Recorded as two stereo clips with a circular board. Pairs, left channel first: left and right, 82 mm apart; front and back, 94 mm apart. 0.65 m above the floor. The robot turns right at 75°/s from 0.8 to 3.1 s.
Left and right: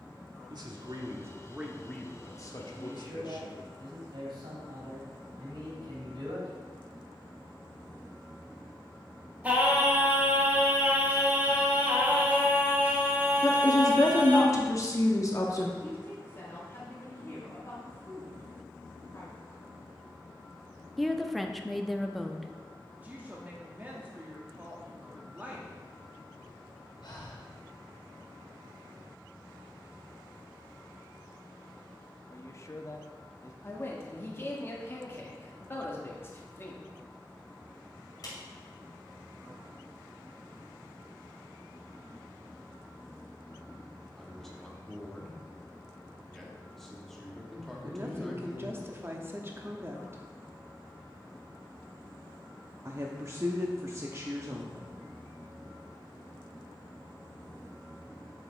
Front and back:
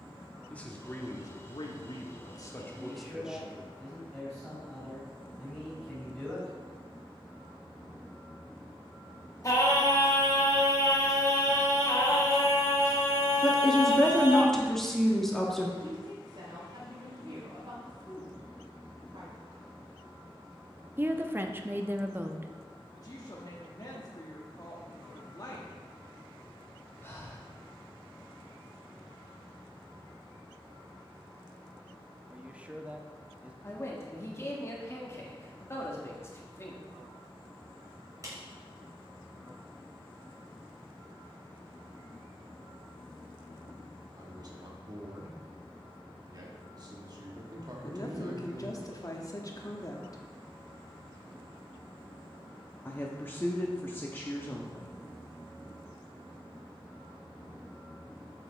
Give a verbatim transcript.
This is Greeley. It's a great read. It's such wood fish. Sure that isn't there some other reading? Can you do it? But it is better not to pursue these observations. Here the French made their abode. You shall make amends for your fault for life. Are you sure that? I went and he gave me a pancake, about as big as two fingers. I was not bored. Okay, since you were talking to me. Nothing can justify such conduct. I have pursued it for six years only.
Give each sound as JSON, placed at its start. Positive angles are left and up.
{"t": 0.5, "sound": "a man speaking", "azimuth_deg": -75, "distance_m": 1.3}
{"t": 2.7, "sound": "a man speaking", "azimuth_deg": -115, "distance_m": 3.5}
{"t": 9.4, "sound": "singing", "azimuth_deg": -30, "distance_m": 1.4}
{"t": 13.4, "sound": "a woman speaking", "azimuth_deg": 85, "distance_m": 1.3}
{"t": 15.8, "sound": "a woman speaking", "azimuth_deg": 145, "distance_m": 2.5}
{"t": 21.0, "sound": "a woman speaking", "azimuth_deg": 180, "distance_m": 0.6}
{"t": 22.9, "sound": "a woman speaking", "azimuth_deg": -30, "distance_m": 1.0}
{"t": 27.0, "sound": "breathing", "azimuth_deg": 65, "distance_m": 1.7}
{"t": 32.3, "sound": "a man speaking", "azimuth_deg": 110, "distance_m": 0.7}
{"t": 33.6, "sound": "a man speaking", "azimuth_deg": 45, "distance_m": 1.3}
{"t": 38.2, "sound": "a clap", "azimuth_deg": 130, "distance_m": 2.5}
{"t": 44.2, "sound": "a man speaking", "azimuth_deg": 175, "distance_m": 1.3}
{"t": 47.8, "sound": "a woman speaking", "azimuth_deg": -40, "distance_m": 1.0}
{"t": 52.9, "sound": "a woman speaking", "azimuth_deg": -60, "distance_m": 0.7}